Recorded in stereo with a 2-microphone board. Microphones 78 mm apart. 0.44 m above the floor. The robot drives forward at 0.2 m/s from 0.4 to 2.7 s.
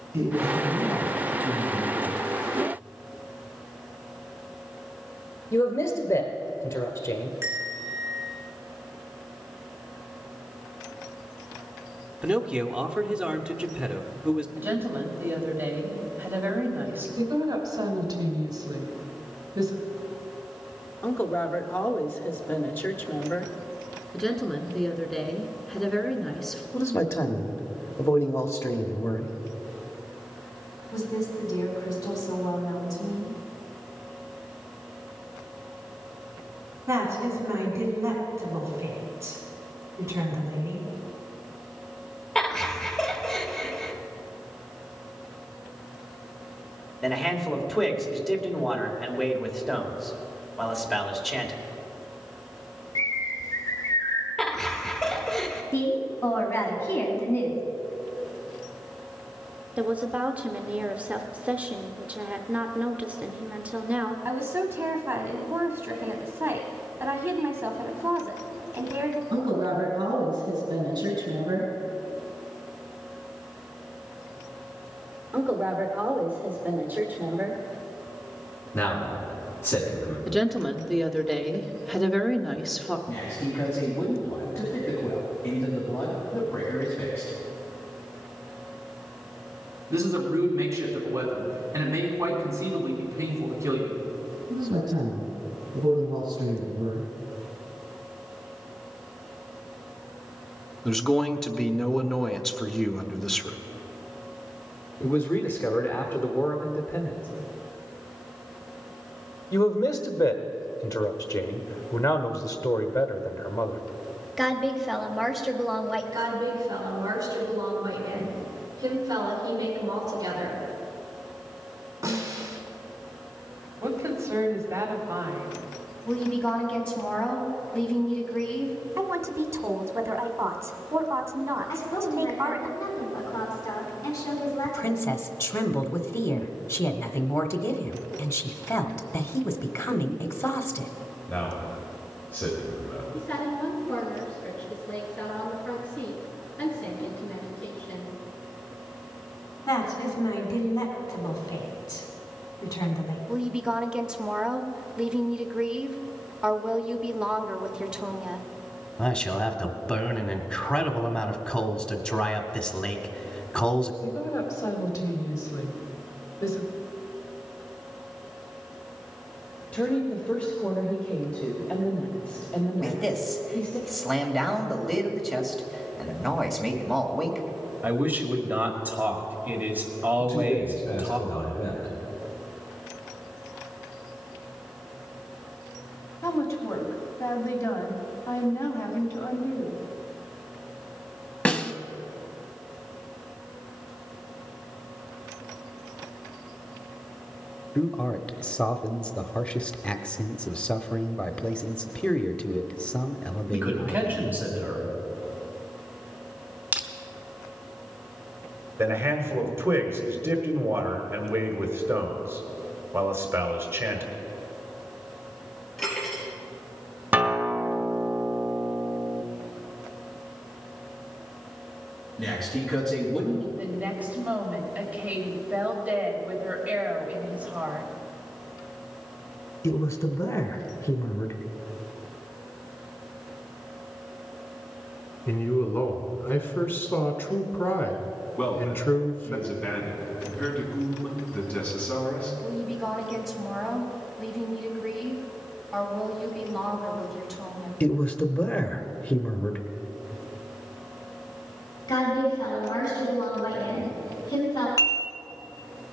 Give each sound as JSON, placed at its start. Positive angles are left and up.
{"t": 0.1, "sound": "a man speaking", "side_deg": -35, "distance_m": 5.0}
{"t": 5.5, "sound": "a man speaking", "side_deg": 40, "distance_m": 1.8}
{"t": 7.4, "sound": "a bell", "side_deg": -35, "distance_m": 2.0}
{"t": 12.2, "sound": "a man speaking", "side_deg": -15, "distance_m": 0.9}
{"t": 14.6, "sound": "a woman speaking", "side_deg": -25, "distance_m": 2.5}
{"t": 17.2, "sound": "a woman speaking", "side_deg": -60, "distance_m": 2.5}
{"t": 21.0, "sound": "a woman speaking", "side_deg": 25, "distance_m": 1.0}
{"t": 24.1, "sound": "a woman speaking", "side_deg": 5, "distance_m": 1.2}
{"t": 26.7, "sound": "a man speaking", "side_deg": 35, "distance_m": 1.4}
{"t": 30.9, "sound": "a woman speaking", "side_deg": 55, "distance_m": 3.5}
{"t": 36.9, "sound": "a woman speaking", "side_deg": -40, "distance_m": 4.5}
{"t": 42.4, "sound": "laughter", "side_deg": 10, "distance_m": 1.7}
{"t": 47.0, "sound": "a man speaking", "side_deg": 0, "distance_m": 1.8}
{"t": 53.0, "sound": "a bird", "side_deg": 60, "distance_m": 2.5}
{"t": 54.4, "sound": "laughter", "side_deg": 5, "distance_m": 0.8}
{"t": 55.7, "sound": "a woman speaking", "side_deg": 35, "distance_m": 3.0}
{"t": 59.8, "sound": "a woman speaking", "side_deg": -20, "distance_m": 0.7}
{"t": 64.2, "sound": "a woman speaking", "side_deg": -35, "distance_m": 0.9}
{"t": 69.3, "sound": "a woman speaking", "side_deg": -70, "distance_m": 4.5}
{"t": 75.3, "sound": "a woman speaking", "side_deg": -25, "distance_m": 1.4}
{"t": 78.7, "sound": "a man speaking", "side_deg": 30, "distance_m": 4.5}
{"t": 80.3, "sound": "a woman speaking", "side_deg": 0, "distance_m": 0.8}
{"t": 83.1, "sound": "a man speaking", "side_deg": 35, "distance_m": 2.5}
{"t": 89.9, "sound": "a man speaking", "side_deg": -45, "distance_m": 3.5}
{"t": 94.5, "sound": "a man speaking", "side_deg": -70, "distance_m": 2.5}
{"t": 100.8, "sound": "a man speaking", "side_deg": 5, "distance_m": 0.8}
{"t": 105.0, "sound": "a man speaking", "side_deg": 25, "distance_m": 1.2}
{"t": 109.5, "sound": "a man speaking", "side_deg": 50, "distance_m": 1.1}
{"t": 114.4, "sound": "a woman speaking", "side_deg": 0, "distance_m": 1.7}
{"t": 116.1, "sound": "a woman speaking", "side_deg": -55, "distance_m": 5.0}
{"t": 122.0, "sound": "a snare drum", "side_deg": -45, "distance_m": 2.5}
{"t": 123.8, "sound": "a woman speaking", "side_deg": -40, "distance_m": 2.0}
{"t": 126.0, "sound": "a woman speaking", "side_deg": 15, "distance_m": 3.5}
{"t": 129.0, "sound": "a woman speaking", "side_deg": -40, "distance_m": 1.2}
{"t": 131.7, "sound": "a woman speaking", "side_deg": 55, "distance_m": 4.0}
{"t": 134.7, "sound": "a woman speaking", "side_deg": 35, "distance_m": 0.9}
{"t": 141.3, "sound": "a man speaking", "side_deg": 25, "distance_m": 2.0}
{"t": 143.1, "sound": "a woman speaking", "side_deg": 25, "distance_m": 6.0}
{"t": 149.7, "sound": "a woman speaking", "side_deg": 60, "distance_m": 3.0}
{"t": 153.3, "sound": "a woman speaking", "side_deg": -10, "distance_m": 1.0}
{"t": 159.0, "sound": "a man speaking", "side_deg": 10, "distance_m": 1.1}
{"t": 164.0, "sound": "a woman speaking", "side_deg": 50, "distance_m": 2.5}
{"t": 169.7, "sound": "a woman speaking", "side_deg": 15, "distance_m": 1.6}
{"t": 172.8, "sound": "a man speaking", "side_deg": 0, "distance_m": 1.9}
{"t": 177.8, "sound": "a man speaking", "side_deg": -25, "distance_m": 1.8}
{"t": 180.2, "sound": "a man speaking", "side_deg": 40, "distance_m": 1.7}
{"t": 186.2, "sound": "a woman speaking", "side_deg": 45, "distance_m": 2.0}
{"t": 191.4, "sound": "a snare drum", "side_deg": 20, "distance_m": 0.7}
{"t": 197.8, "sound": "a man speaking", "side_deg": 15, "distance_m": 0.7}
{"t": 203.5, "sound": "a man speaking", "side_deg": -25, "distance_m": 3.5}
{"t": 206.7, "sound": "crushing", "side_deg": -25, "distance_m": 0.8}
{"t": 208.8, "sound": "a man speaking", "side_deg": -35, "distance_m": 1.7}
{"t": 215.8, "sound": "cutlery clinking", "side_deg": 10, "distance_m": 5.0}
{"t": 217.1, "sound": "a guitar", "side_deg": -25, "distance_m": 0.9}
{"t": 222.2, "sound": "a man speaking", "side_deg": 5, "distance_m": 5.5}
{"t": 223.6, "sound": "a woman speaking", "side_deg": -20, "distance_m": 2.5}
{"t": 229.6, "sound": "a man speaking", "side_deg": 45, "distance_m": 1.3}
{"t": 235.3, "sound": "a man speaking", "side_deg": 30, "distance_m": 1.5}
{"t": 238.4, "sound": "a man speaking", "side_deg": 20, "distance_m": 4.5}
{"t": 242.4, "sound": "a woman speaking", "side_deg": 0, "distance_m": 3.0}
{"t": 247.8, "sound": "a man speaking", "side_deg": 20, "distance_m": 0.8}
{"t": 251.9, "sound": "a woman speaking", "side_deg": 65, "distance_m": 4.5}
{"t": 254.8, "sound": "dishes clattering", "side_deg": 45, "distance_m": 3.0}